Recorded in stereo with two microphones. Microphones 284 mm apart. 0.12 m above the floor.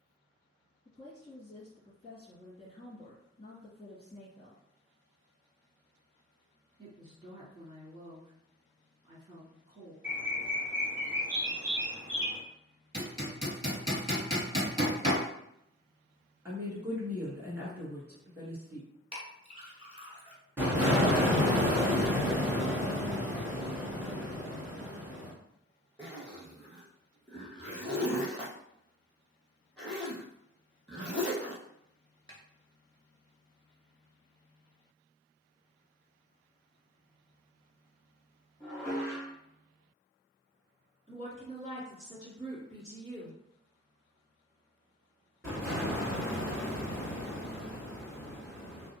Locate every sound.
0.8 s a woman speaking: 25° left (ahead or behind), 1.6 m
6.8 s a woman speaking: 15° right (ahead or behind), 1.2 m
10.0 s a bird: 45° right (ahead or behind), 1.6 m
12.9 s hammering: 25° right (ahead or behind), 1.8 m
16.4 s a woman speaking: 10° right (ahead or behind), 1.3 m
19.1 s a clink: 20° right (ahead or behind), 1.0 m
20.6 s an explosion: 10° right (ahead or behind), 1.4 m
26.0 s a zipper: 5° left (ahead or behind), 1.0 m
32.3 s a snare drum: 15° left (ahead or behind), 0.6 m
38.6 s dishes clattering: 5° left (ahead or behind), 1.8 m
41.1 s a woman speaking: 20° right (ahead or behind), 1.5 m
45.4 s an explosion: 5° left (ahead or behind), 2.0 m